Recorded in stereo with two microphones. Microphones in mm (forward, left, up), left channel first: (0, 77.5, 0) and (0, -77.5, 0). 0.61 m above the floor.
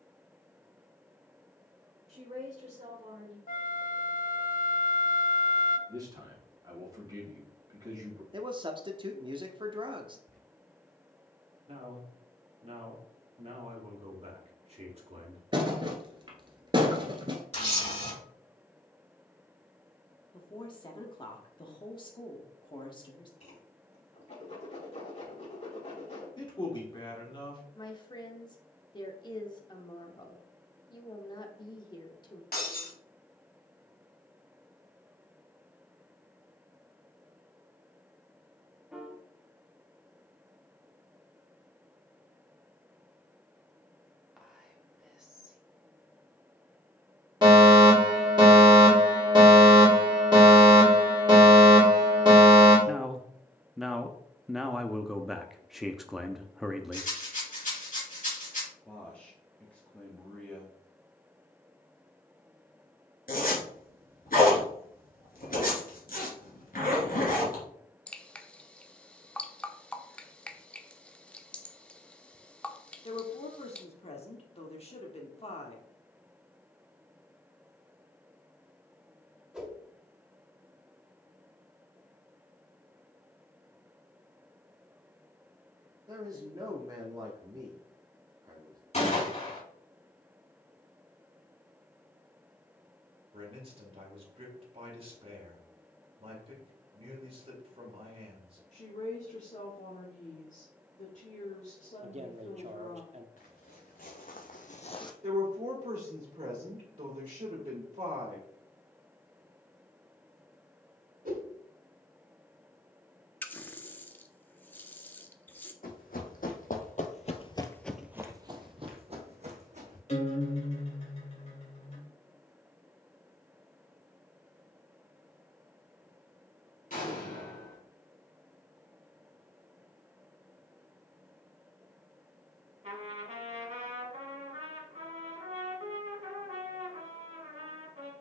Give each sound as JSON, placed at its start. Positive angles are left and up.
{"t": 2.1, "sound": "a woman speaking", "side_deg": -40, "distance_m": 3.0}
{"t": 3.5, "sound": "a flute", "side_deg": 65, "distance_m": 0.5}
{"t": 5.9, "sound": "a man speaking", "side_deg": -25, "distance_m": 2.5}
{"t": 8.3, "sound": "a man speaking", "side_deg": -30, "distance_m": 0.8}
{"t": 10.3, "sound": "a squeak", "side_deg": 5, "distance_m": 2.0}
{"t": 11.7, "sound": "a man speaking", "side_deg": -45, "distance_m": 2.0}
{"t": 15.5, "sound": "a thud", "side_deg": -30, "distance_m": 1.3}
{"t": 17.5, "sound": "a camera shutter", "side_deg": 45, "distance_m": 4.5}
{"t": 20.3, "sound": "a woman speaking", "side_deg": 30, "distance_m": 1.5}
{"t": 23.4, "sound": "a whoosh", "side_deg": 45, "distance_m": 4.0}
{"t": 26.4, "sound": "a man speaking", "side_deg": 30, "distance_m": 1.7}
{"t": 27.8, "sound": "a woman speaking", "side_deg": 30, "distance_m": 1.2}
{"t": 32.5, "sound": "breaking glass", "side_deg": 80, "distance_m": 2.5}
{"t": 38.9, "sound": "a piano", "side_deg": -5, "distance_m": 1.2}
{"t": 44.4, "sound": "whispering", "side_deg": -5, "distance_m": 1.0}
{"t": 47.4, "sound": "a fire alarm", "side_deg": -30, "distance_m": 2.5}
{"t": 52.9, "sound": "a man speaking", "side_deg": 0, "distance_m": 0.6}
{"t": 56.9, "sound": "a rattle", "side_deg": 55, "distance_m": 4.0}
{"t": 58.9, "sound": "a man speaking", "side_deg": 10, "distance_m": 1.3}
{"t": 63.3, "sound": "a zipper", "side_deg": 65, "distance_m": 3.0}
{"t": 68.1, "sound": "dripping", "side_deg": 10, "distance_m": 0.6}
{"t": 73.0, "sound": "a woman speaking", "side_deg": 40, "distance_m": 1.3}
{"t": 79.5, "sound": "a whoosh", "side_deg": -5, "distance_m": 3.0}
{"t": 86.1, "sound": "a man speaking", "side_deg": -25, "distance_m": 1.0}
{"t": 88.9, "sound": "a gunshot", "side_deg": 45, "distance_m": 4.5}
{"t": 93.3, "sound": "a man speaking", "side_deg": -40, "distance_m": 2.0}
{"t": 98.7, "sound": "a woman speaking", "side_deg": 50, "distance_m": 1.4}
{"t": 102.0, "sound": "a man speaking", "side_deg": -45, "distance_m": 0.9}
{"t": 103.4, "sound": "footsteps", "side_deg": 60, "distance_m": 2.5}
{"t": 105.2, "sound": "a woman speaking", "side_deg": -45, "distance_m": 2.0}
{"t": 111.2, "sound": "a whoosh", "side_deg": -65, "distance_m": 1.7}
{"t": 113.4, "sound": "a running tap", "side_deg": 10, "distance_m": 0.6}
{"t": 115.8, "sound": "running footsteps", "side_deg": 65, "distance_m": 1.9}
{"t": 120.1, "sound": "a guitar", "side_deg": 50, "distance_m": 3.0}
{"t": 126.9, "sound": "an explosion", "side_deg": 65, "distance_m": 3.5}
{"t": 132.8, "sound": "a trumpet", "side_deg": -45, "distance_m": 2.5}